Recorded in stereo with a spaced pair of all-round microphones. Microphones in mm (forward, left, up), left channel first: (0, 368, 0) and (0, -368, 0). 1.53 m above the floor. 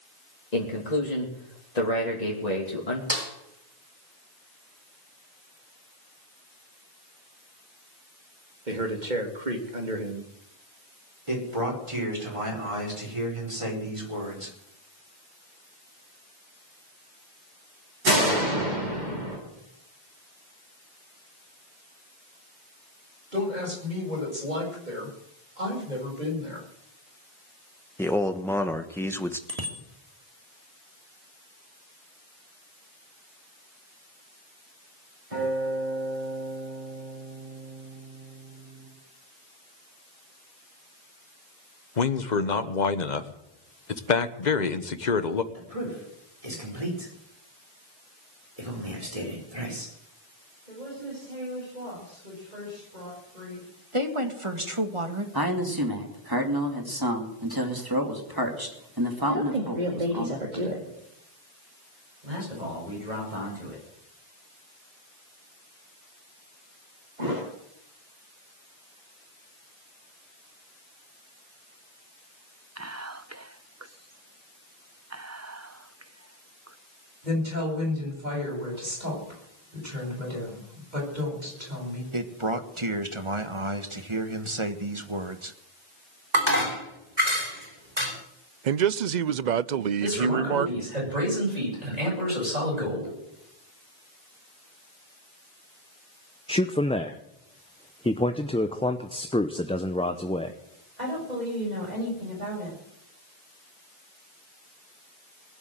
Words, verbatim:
In conclusion, the writer gave way to un They heard a chair creak under him. It brought tears to my eyes to hear him say these words. Don't ask me what it's like there. I've never been there. The old monarchies would... Wings were not wide enough. Its back very insecure to look. The proof is complete. If only I've stated it thrice. It was Miss Taylor's waltz which first brought grief. They went first for water. I and the sumac, the cardinal, had sung until his throat was parched, and the fountain of hope was real babies ever do it. Last of all, we dropped onto it. Then tell wind and fire where to stop, returned Madame, but don't tell me. It brought tears to my eyes to hear him say these words. And just as he was about to leave, Mister he remarked, These had brazen feet and antlers of solid gold. Shoot from there. He pointed to a clump of spruce a dozen rods away. I don't believe you know anything about it.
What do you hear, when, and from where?
0.5 s a man speaking: 60° left (ahead or behind), 3 m
3.1 s a snare drum: 85° right, 6 m
8.7 s a man speaking: 80° right, 3 m
11.3 s a man speaking: 45° right (ahead or behind), 5 m
18.1 s a door slam: 80° right, 7.5 m
23.3 s a woman speaking: 85° right, 8 m
28.0 s a man speaking: 5° left (ahead or behind), 1.3 m
29.5 s a bicycle bell: 55° right (ahead or behind), 2.5 m
35.3 s a guitar: 80° right, 9 m
42.0 s a man speaking: 75° left (ahead or behind), 1.2 m
45.5 s a man speaking: 50° right (ahead or behind), 5 m
50.7 s a woman speaking: 80° right, 8 m
53.9 s a woman speaking: 40° right (ahead or behind), 2 m
55.4 s a man speaking: 30° right (ahead or behind), 2.5 m
59.3 s a woman speaking: 75° right (ahead or behind), 2.5 m
62.2 s a man speaking: 80° right, 8 m
67.2 s a thud: 70° right (ahead or behind), 4.5 m
72.8 s whispering: 25° right (ahead or behind), 0.6 m
77.2 s a woman speaking: 85° right, 8 m
82.1 s a man speaking: 40° right (ahead or behind), 1.5 m
86.3 s dishes clattering: 75° right (ahead or behind), 6 m
88.7 s a man speaking: 75° right (ahead or behind), 0.7 m
90.0 s a man speaking: 60° right (ahead or behind), 10 m
96.5 s a man speaking: 10° left (ahead or behind), 0.8 m
101.0 s a woman speaking: 70° right (ahead or behind), 7 m